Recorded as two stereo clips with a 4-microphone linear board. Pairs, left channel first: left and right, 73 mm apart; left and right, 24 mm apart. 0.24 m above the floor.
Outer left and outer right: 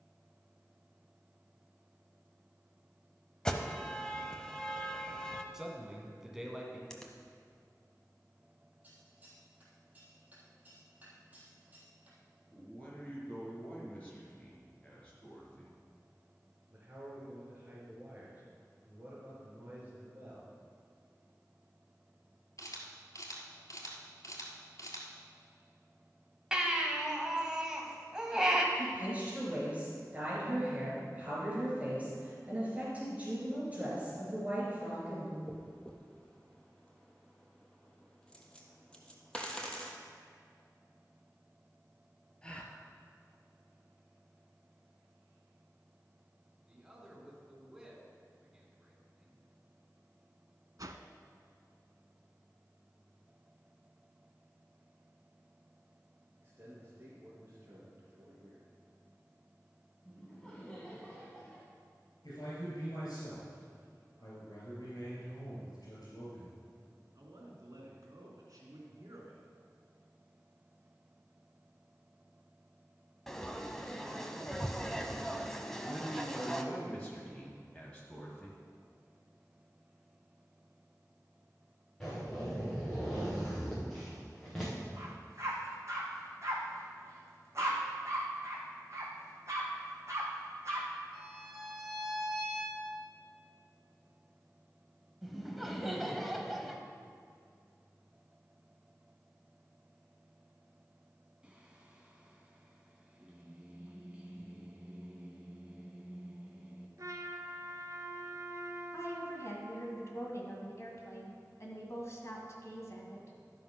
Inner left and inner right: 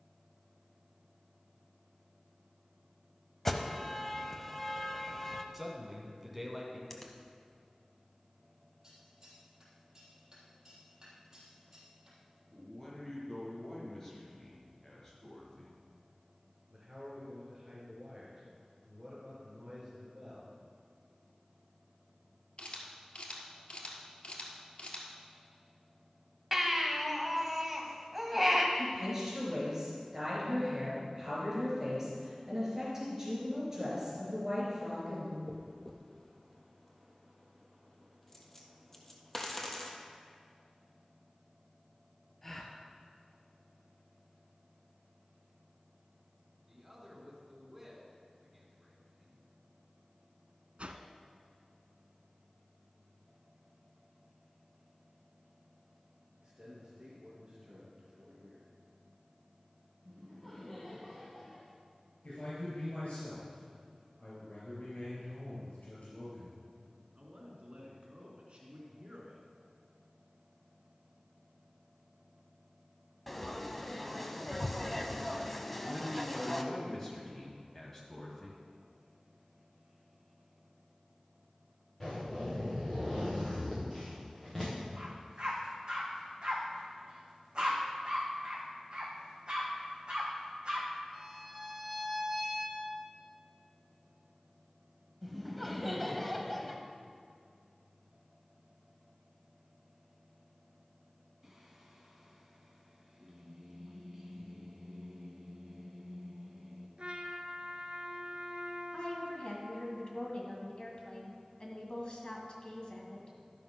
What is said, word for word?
Suddenly, the daylight began. When are you going away, Mister King? Asked Dorothy. But how are we going to hide the wires? And what about the noise of the bell? He pinched her waist, dyed her hair, powdered her face, and affected juvenile dress of the white frock and blue. The other with the whip, began the Raven King. Extend the state order's term to four years. If I could be myself, I would rather remain at home with Judge Logan. I wanted to let it go, but she wouldn't hear of it. When are you going away, Mister King? Asked Dorothy. High overhead, we heard the droning of an airplane, and we both stopped to gaze at it.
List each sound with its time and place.
3.5 s an alarm: 10° left (ahead or behind), 0.7 m
5.5 s a man speaking: 5° right (ahead or behind), 2 m
6.9 s a finger snap: 10° left (ahead or behind), 1.1 m
8.8 s scissors: 25° right (ahead or behind), 3.5 m
12.5 s a man speaking: 20° left (ahead or behind), 3.5 m
16.7 s a man speaking: 30° right (ahead or behind), 3.5 m
22.6 s a camera shutter: 55° left (ahead or behind), 1.6 m
26.5 s a baby crying: 10° right (ahead or behind), 1.2 m
28.8 s a woman speaking: 20° right (ahead or behind), 4 m
35.5 s a dropped coin: 15° left (ahead or behind), 1.4 m
42.4 s a gasp: 15° left (ahead or behind), 1.2 m
46.7 s a man speaking: 5° right (ahead or behind), 2.5 m
50.8 s a whoosh: 70° right (ahead or behind), 0.7 m
56.4 s a man speaking: 35° right (ahead or behind), 3 m
60.0 s laughter: 10° left (ahead or behind), 1.5 m
62.2 s a man speaking: 70° left (ahead or behind), 3.5 m
67.2 s a man speaking: 60° right (ahead or behind), 2.5 m
73.3 s frying: 5° left (ahead or behind), 0.8 m
75.6 s a man speaking: 15° left (ahead or behind), 1.5 m
82.0 s a zipper: 15° left (ahead or behind), 4 m
85.0 s a dog barking: 45° right (ahead or behind), 3 m
91.1 s a violin: centre (ahead or behind), 2.0 m
95.2 s laughter: centre (ahead or behind), 0.9 m
101.4 s singing: 15° right (ahead or behind), 1.3 m
107.0 s a trumpet: 55° right (ahead or behind), 0.9 m
108.9 s a woman speaking: 45° left (ahead or behind), 1.9 m